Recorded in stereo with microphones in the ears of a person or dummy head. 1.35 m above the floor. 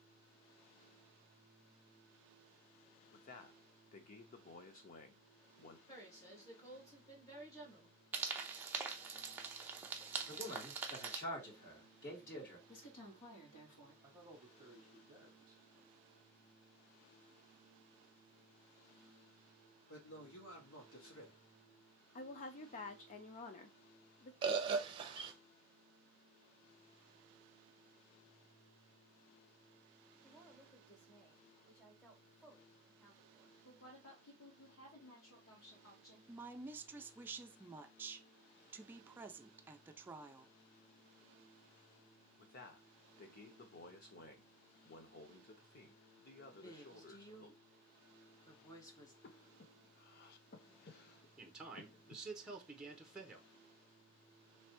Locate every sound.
3.1 s a man speaking: 35° left (ahead or behind), 0.7 m
5.9 s a woman speaking: 20° left (ahead or behind), 1.3 m
8.1 s frying: 5° right (ahead or behind), 0.5 m
10.3 s a man speaking: 70° left (ahead or behind), 3 m
12.7 s a woman speaking: 80° left, 2 m
14.0 s a man speaking: 20° right (ahead or behind), 0.8 m
19.9 s a man speaking: 80° left, 1.9 m
22.1 s a woman speaking: 35° left (ahead or behind), 0.6 m
24.4 s a bird: 25° right (ahead or behind), 0.7 m
30.2 s a woman speaking: 25° left (ahead or behind), 2.0 m
33.6 s a woman speaking: 65° left (ahead or behind), 1.2 m
36.3 s a woman speaking: 10° right (ahead or behind), 0.5 m
42.4 s a man speaking: 45° left (ahead or behind), 0.9 m
46.5 s a woman speaking: 25° left (ahead or behind), 0.8 m
49.2 s breathing: 55° left (ahead or behind), 0.5 m
51.4 s a man speaking: centre (ahead or behind), 0.7 m